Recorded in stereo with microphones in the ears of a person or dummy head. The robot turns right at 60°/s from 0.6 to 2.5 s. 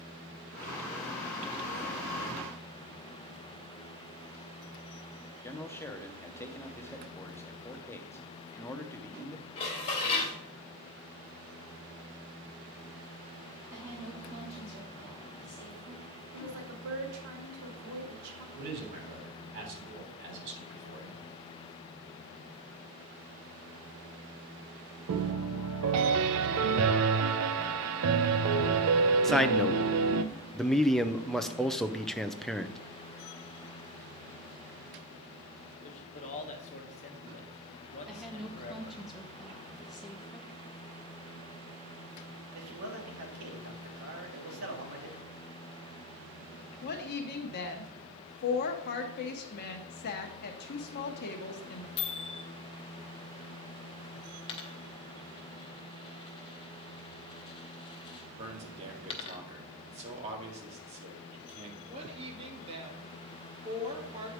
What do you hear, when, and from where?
5.4 s a man speaking: 10° left (ahead or behind), 0.7 m
9.6 s dishes clattering: 35° left (ahead or behind), 2 m
13.7 s a woman speaking: 15° right (ahead or behind), 2.5 m
16.3 s a woman speaking: 85° right, 2.5 m
18.6 s a man speaking: 55° right (ahead or behind), 3.5 m
25.1 s a piano: 80° right, 0.6 m
29.2 s a man speaking: 5° left (ahead or behind), 0.5 m
35.8 s a man speaking: 40° left (ahead or behind), 1.5 m
38.1 s a woman speaking: centre (ahead or behind), 0.7 m
42.5 s a man speaking: 80° right, 2.5 m
46.8 s a woman speaking: 45° left (ahead or behind), 0.9 m
52.0 s a microwave: 30° left (ahead or behind), 1.3 m
54.5 s a dropped coin: 25° left (ahead or behind), 0.8 m
58.4 s a man speaking: 35° right (ahead or behind), 2 m
61.9 s a woman speaking: 25° right (ahead or behind), 1.9 m